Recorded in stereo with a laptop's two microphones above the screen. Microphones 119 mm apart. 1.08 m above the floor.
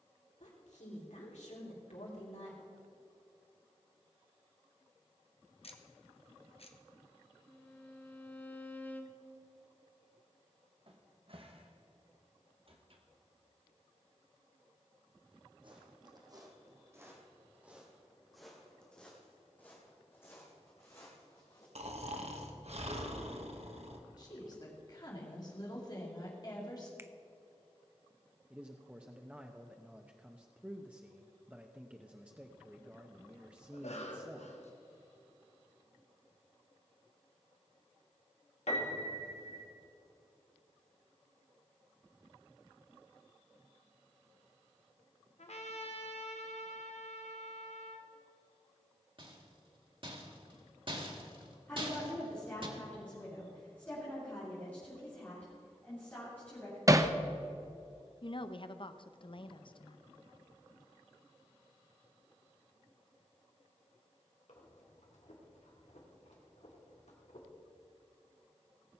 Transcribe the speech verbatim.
bất kỳ tác sự đua thị lại. Little thing I ever seen. It is, of course, undeniable that knowledge comes through the seeing, but I think it is a mistake to regard the mere seeing itself. Having got rid of the staff captain's widow, Stepan Arkadyevitch took his hat and stopped to recognize. You know we have a box with Delenos tonight.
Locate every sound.
0.4 s a woman speaking: 80° left, 3.5 m
5.6 s ticking: 55° left (ahead or behind), 1.0 m
7.5 s a violin: 15° left (ahead or behind), 1.1 m
10.9 s a cupboard door: 55° right (ahead or behind), 1.1 m
15.6 s footsteps: 45° right (ahead or behind), 2 m; by 21.6 s 30° left (ahead or behind), 3.5 m
21.8 s snoring: 65° right (ahead or behind), 1.4 m
24.2 s a woman speaking: 35° left (ahead or behind), 2.5 m
27.0 s a finger snap: 20° right (ahead or behind), 0.7 m
28.5 s a man speaking: 10° right (ahead or behind), 0.8 m
33.7 s a cough: 70° left (ahead or behind), 1.8 m
38.7 s a piano: 70° left (ahead or behind), 2 m
45.4 s a trumpet: 70° left (ahead or behind), 1.3 m
49.2 s a rattle: 45° right (ahead or behind), 1.9 m
51.7 s a woman speaking: 15° left (ahead or behind), 3.5 m
56.9 s hammering: 30° right (ahead or behind), 0.7 m
58.2 s a woman speaking: 45° left (ahead or behind), 0.5 m
64.5 s breathing: 70° left (ahead or behind), 2 m